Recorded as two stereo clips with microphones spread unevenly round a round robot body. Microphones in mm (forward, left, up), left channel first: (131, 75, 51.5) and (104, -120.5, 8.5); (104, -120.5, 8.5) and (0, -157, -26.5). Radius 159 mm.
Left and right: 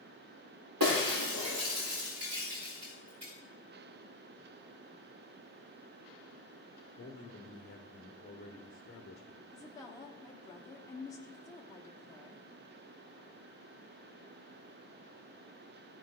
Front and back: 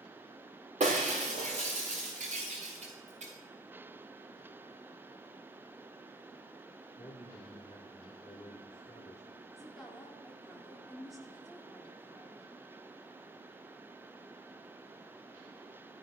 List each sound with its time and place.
0.8 s breaking glass: 140° right, 3.5 m
7.0 s a man speaking: 100° left, 0.9 m
9.5 s a woman speaking: 165° left, 0.8 m